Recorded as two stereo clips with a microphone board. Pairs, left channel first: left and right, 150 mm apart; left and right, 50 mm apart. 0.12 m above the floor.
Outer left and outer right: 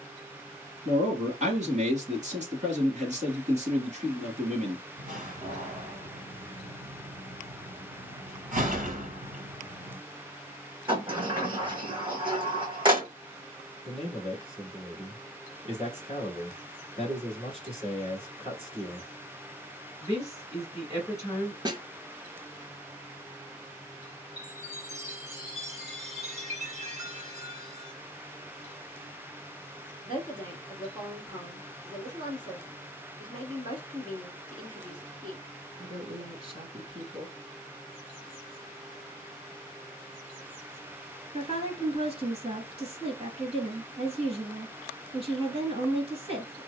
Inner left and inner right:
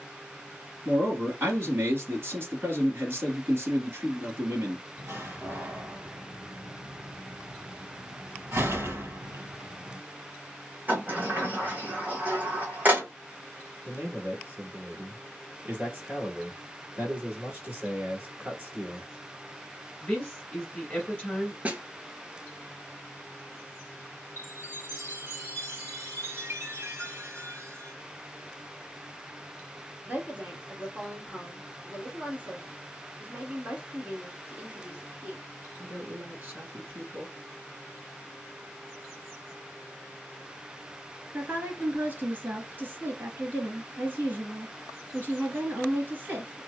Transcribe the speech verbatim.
Moreover, I was amazed that since the president had said he considered the treatment of the women The name of it, said the lady, is Excalibur. That is as much to say as cut steel. This is the epitome Make a date of the following time is a little uncertain. It may be most convenient to introduce it here. I don't really like sharpy people. Her father composed himself to sleep after dinner, as usual, and she had then only to sit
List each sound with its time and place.
0.8 s a man speaking: 50° right (ahead or behind), 1.8 m
5.0 s a door slam: 60° right (ahead or behind), 2.0 m
10.9 s a sliding door: 35° right (ahead or behind), 1.1 m
13.8 s a man speaking: 35° right (ahead or behind), 1.8 m
20.0 s a woman speaking: 20° left (ahead or behind), 1.2 m
21.6 s a snare drum: 30° right (ahead or behind), 0.6 m
24.4 s a chime: 45° right (ahead or behind), 2 m
30.1 s a woman speaking: 30° right (ahead or behind), 1.3 m
35.8 s a woman speaking: 35° right (ahead or behind), 2.5 m
41.3 s a woman speaking: 40° right (ahead or behind), 1.7 m